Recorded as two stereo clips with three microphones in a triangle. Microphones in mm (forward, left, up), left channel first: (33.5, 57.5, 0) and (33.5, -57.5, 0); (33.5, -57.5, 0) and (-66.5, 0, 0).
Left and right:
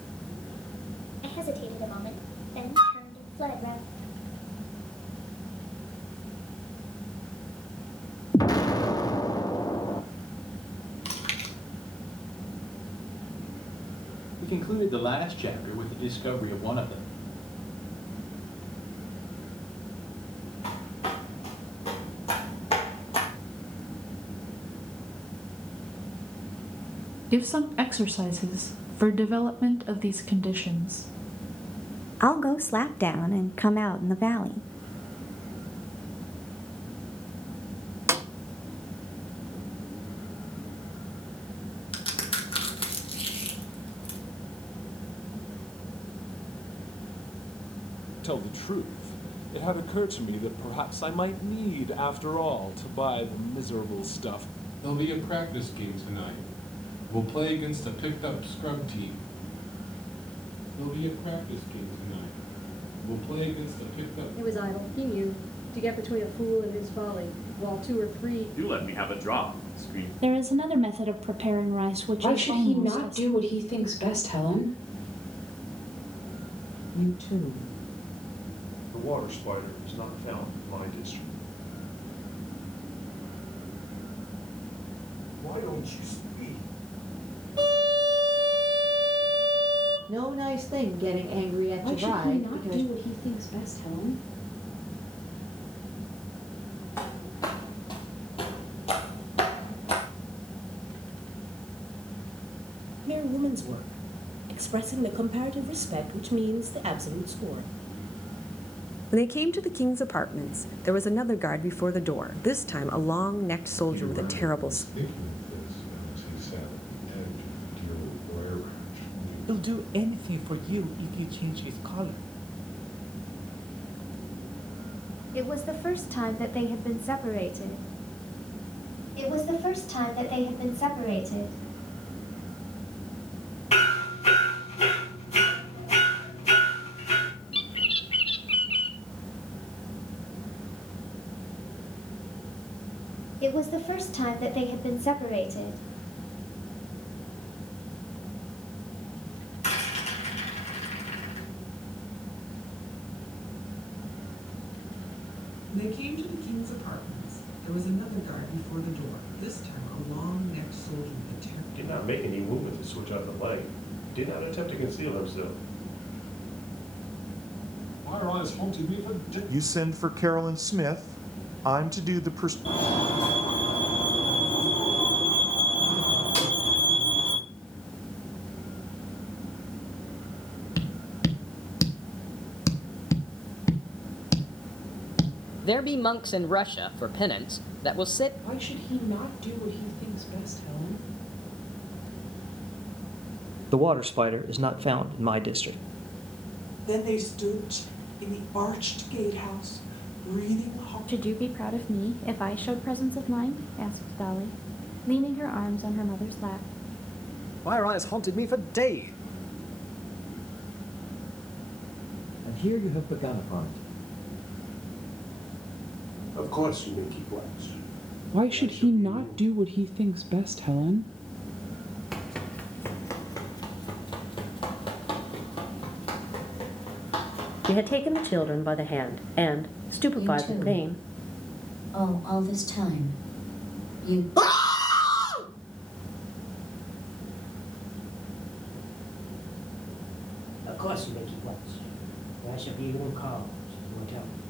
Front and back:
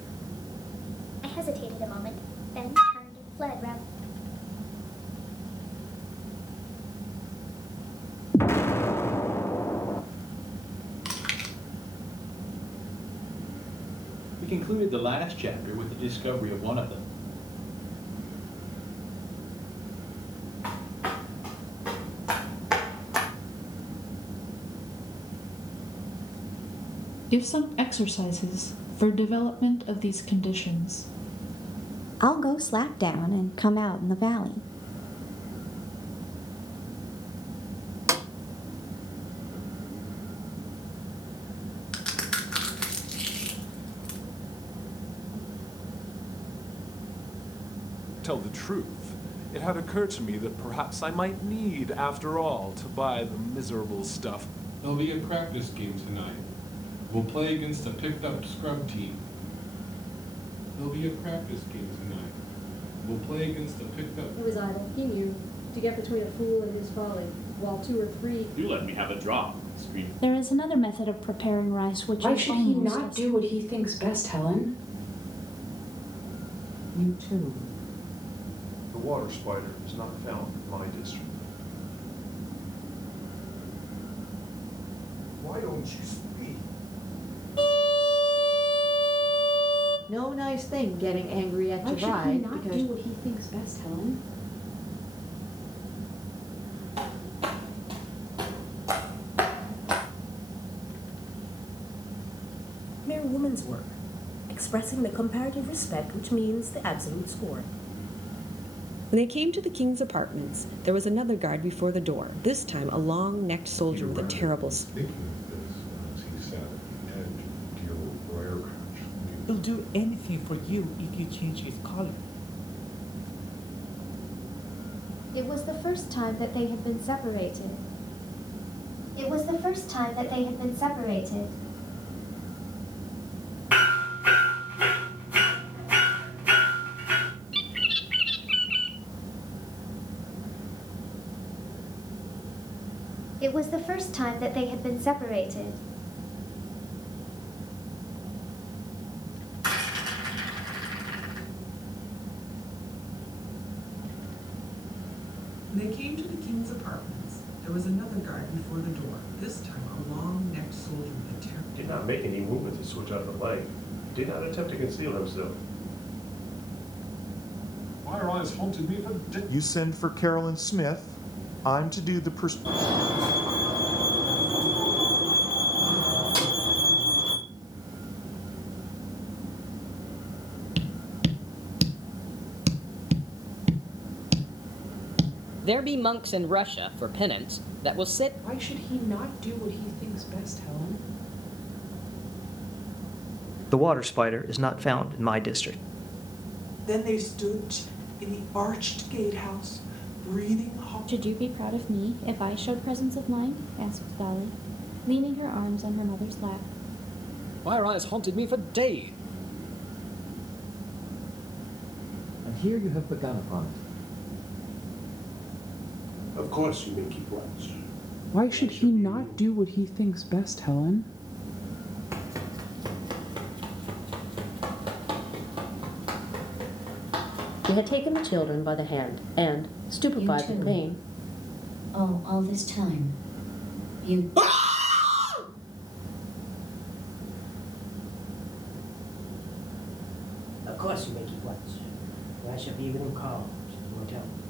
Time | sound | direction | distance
1.2 | a woman speaking | 65° left | 2.5 m
2.8 | a flute | 130° right | 0.6 m
8.3 | an explosion | 35° left | 0.8 m
11.1 | chewing | 65° left | 1.8 m
14.4 | a man speaking | 135° left | 3 m
20.6 | footsteps | 75° left | 5 m
27.3 | a woman speaking | 20° right | 0.9 m
32.2 | a woman speaking | 15° left | 0.9 m
38.1 | a snare drum | 150° right | 0.6 m
41.9 | a crack | 55° left | 2 m
48.2 | a man speaking | 60° left | 0.9 m
54.8 | a man speaking | 135° left | 3 m
60.8 | a man speaking | 60° left | 6 m
64.4 | a woman speaking | 30° left | 1.7 m
68.6 | a man speaking | 155° left | 2 m
70.2 | a woman speaking | 70° right | 1.1 m
72.2 | a woman speaking | 75° left | 5 m
76.9 | a woman speaking | 85° left | 0.9 m
78.9 | a man speaking | 100° left | 3.5 m
85.4 | a man speaking | 95° left | 5.5 m
87.6 | a violin | 50° right | 0.9 m
90.1 | a woman speaking | 140° right | 1.3 m
91.8 | a woman speaking | 75° left | 2.0 m
97.0 | footsteps | 155° left | 2.5 m
103.1 | a woman speaking | 100° right | 1.7 m
109.1 | a woman speaking | 155° left | 0.6 m
113.9 | a man speaking | 75° left | 4.5 m
119.5 | a man speaking | 55° right | 1.1 m
125.3 | a woman speaking | 15° left | 1.4 m
129.2 | a woman speaking | 95° left | 6.5 m
133.7 | hammering | 75° left | 4 m
137.5 | a bird | 55° left | 0.6 m
143.4 | a woman speaking | 65° left | 2 m
149.6 | a rattle | 100° left | 5.5 m
155.7 | a woman speaking | 60° left | 6.5 m
161.7 | a man speaking | 100° left | 4 m
168.1 | a man speaking | 65° left | 6.5 m
169.5 | a man speaking | 60° right | 0.9 m
172.7 | a fire alarm | 105° left | 4.5 m
176.3 | a snare drum | 110° left | 4.5 m
180.8 | tapping | 150° left | 0.8 m
185.6 | a man speaking | 130° left | 0.5 m
188.4 | a woman speaking | 65° left | 3.5 m
193.7 | a man speaking | 120° right | 0.8 m
196.9 | a woman speaking | 55° left | 3 m
201.1 | a woman speaking | 160° left | 1.1 m
207.7 | a man speaking | 145° left | 0.6 m
212.4 | a man speaking | 105° left | 1.0 m
216.3 | a man speaking | 140° left | 2.5 m
218.3 | a woman speaking | 85° right | 0.5 m
222.1 | running footsteps | straight behind | 1.1 m
227.7 | a woman speaking | 15° left | 1.2 m
230.2 | a woman speaking | 145° left | 3 m
234.4 | a scream | 145° left | 1.4 m
240.7 | a man speaking | 110° left | 2.5 m